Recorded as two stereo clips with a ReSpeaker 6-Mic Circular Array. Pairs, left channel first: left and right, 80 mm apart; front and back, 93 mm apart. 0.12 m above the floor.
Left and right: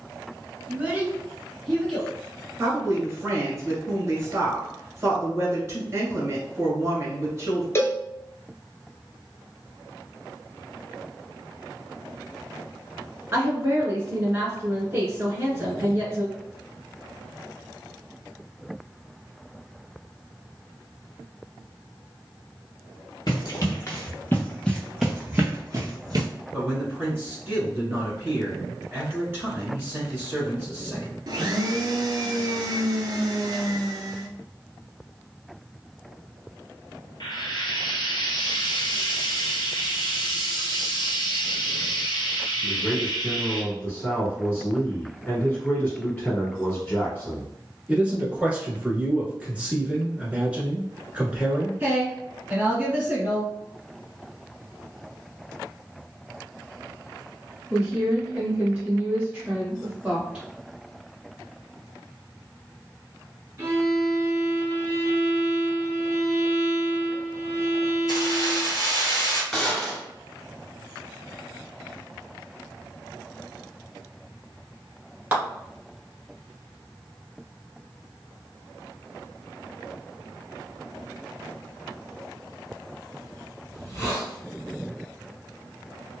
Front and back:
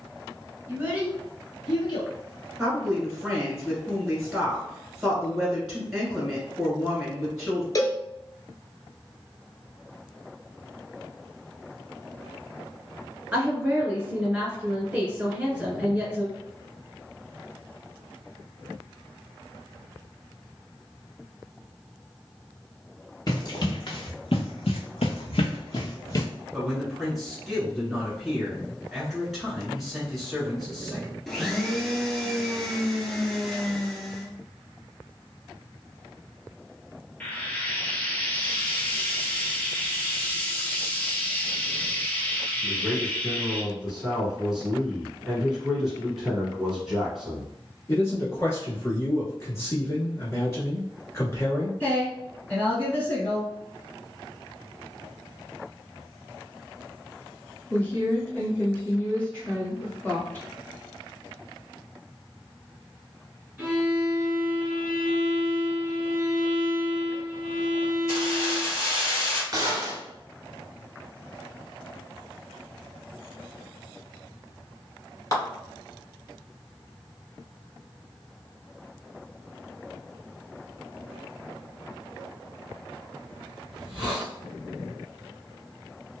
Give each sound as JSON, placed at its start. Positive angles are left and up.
{"t": 0.7, "sound": "a child speaking", "azimuth_deg": -140, "distance_m": 1.0}
{"t": 2.6, "sound": "a woman speaking", "azimuth_deg": -100, "distance_m": 1.3}
{"t": 7.8, "sound": "a cowbell", "azimuth_deg": 40, "distance_m": 0.6}
{"t": 13.3, "sound": "a woman speaking", "azimuth_deg": -120, "distance_m": 1.7}
{"t": 23.3, "sound": "running footsteps", "azimuth_deg": 50, "distance_m": 1.1}
{"t": 26.5, "sound": "a man speaking", "azimuth_deg": -95, "distance_m": 1.5}
{"t": 31.3, "sound": "a blender", "azimuth_deg": -85, "distance_m": 0.7}
{"t": 37.2, "sound": "frying", "azimuth_deg": 75, "distance_m": 0.7}
{"t": 42.6, "sound": "a man speaking", "azimuth_deg": 90, "distance_m": 1.5}
{"t": 47.9, "sound": "a man speaking", "azimuth_deg": -25, "distance_m": 1.4}
{"t": 51.8, "sound": "a woman speaking", "azimuth_deg": -45, "distance_m": 1.8}
{"t": 57.7, "sound": "a woman speaking", "azimuth_deg": -35, "distance_m": 1.7}
{"t": 63.6, "sound": "a violin", "azimuth_deg": -95, "distance_m": 2.0}
{"t": 68.1, "sound": "keys jangling", "azimuth_deg": 55, "distance_m": 1.6}
{"t": 69.5, "sound": "a gunshot", "azimuth_deg": 165, "distance_m": 1.3}
{"t": 75.3, "sound": "a clap", "azimuth_deg": -30, "distance_m": 1.8}
{"t": 83.7, "sound": "a hiss", "azimuth_deg": 90, "distance_m": 1.8}